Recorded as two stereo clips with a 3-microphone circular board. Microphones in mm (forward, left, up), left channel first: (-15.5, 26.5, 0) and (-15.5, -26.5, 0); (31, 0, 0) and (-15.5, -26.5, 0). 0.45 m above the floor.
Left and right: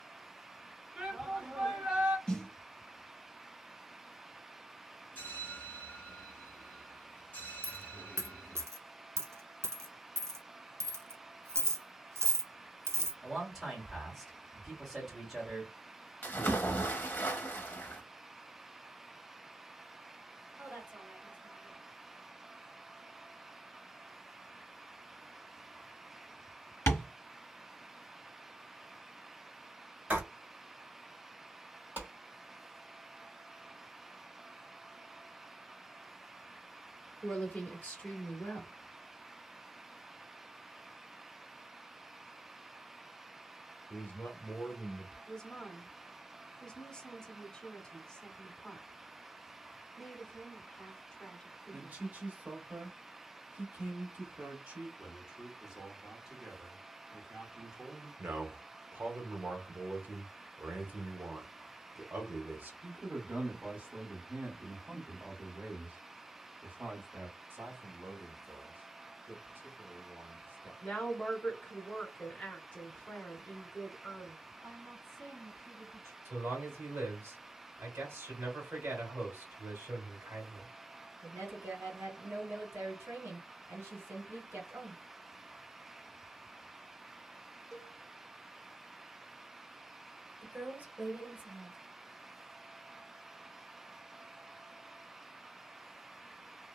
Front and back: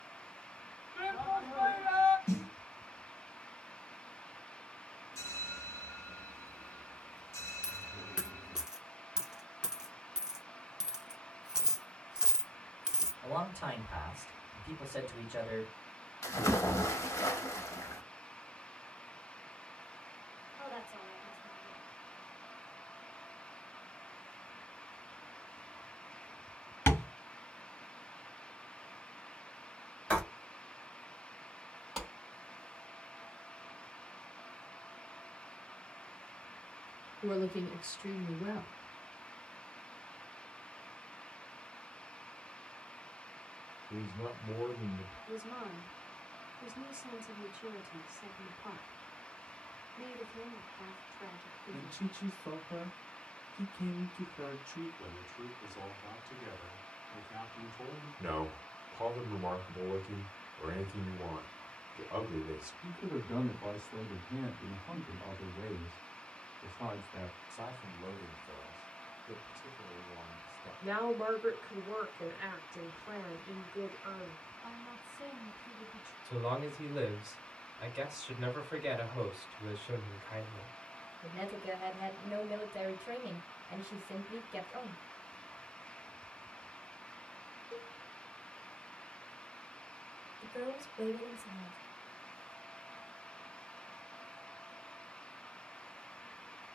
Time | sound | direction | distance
1.0 | a shout | 25° right | 0.9 m
2.3 | a snare drum | 20° left | 0.6 m
5.1 | a bell | 35° left | 0.8 m
7.6 | a dropped coin | 75° right | 0.9 m
13.2 | a man speaking | straight ahead | 1.5 m
16.2 | a splash | 40° left | 0.6 m
20.6 | a woman speaking | 40° right | 2 m
26.9 | tapping | 70° left | 0.9 m
30.1 | writing | 35° right | 1.4 m
32.0 | a clap | 60° right | 1.4 m
37.2 | a woman speaking | 80° left | 0.9 m
43.9 | a man speaking | 75° left | 0.8 m
45.3 | a woman speaking | 160° left | 0.9 m
51.7 | a man speaking | 35° right | 1.2 m
55.0 | a man speaking | 35° right | 1.3 m
58.2 | a man speaking | 100° right | 1.0 m
62.8 | a man speaking | 35° right | 1.1 m
67.5 | a man speaking | 85° right | 1.5 m
70.8 | a woman speaking | 160° left | 1.0 m
74.6 | a woman speaking | 85° right | 2.0 m
76.2 | a man speaking | 75° right | 1.8 m
81.2 | a woman speaking | 85° right | 1.7 m
87.7 | a cowbell | straight ahead | 0.8 m
90.4 | a woman speaking | 80° right | 1.3 m